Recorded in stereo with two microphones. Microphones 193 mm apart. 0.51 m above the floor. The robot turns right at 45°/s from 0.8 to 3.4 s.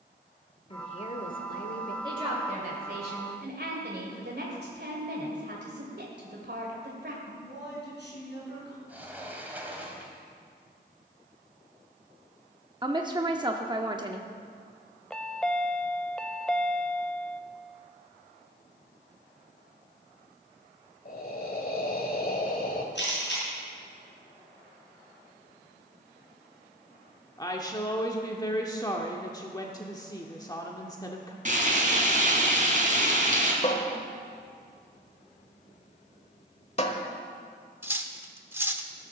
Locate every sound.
0.7 s a woman speaking: 35° left, 1.2 m; by 1.9 s 85° left, 1.2 m
2.0 s a woman speaking: 150° right, 2 m; by 7.2 s 90° right, 2 m
7.3 s a man speaking: 75° left (ahead or behind), 3.5 m
8.9 s a sliding door: 10° right (ahead or behind), 1.7 m
12.8 s a woman speaking: 25° right (ahead or behind), 0.7 m
15.1 s a chime: 5° left (ahead or behind), 0.5 m
21.1 s breathing: 50° left (ahead or behind), 1.2 m
22.9 s a camera shutter: 75° left (ahead or behind), 5.5 m
27.4 s a woman speaking: 20° left (ahead or behind), 0.8 m
31.4 s frying: 45° right (ahead or behind), 2.5 m
33.6 s a cupboard door: 35° left (ahead or behind), 1.2 m
37.8 s cutlery clinking: 10° right (ahead or behind), 0.7 m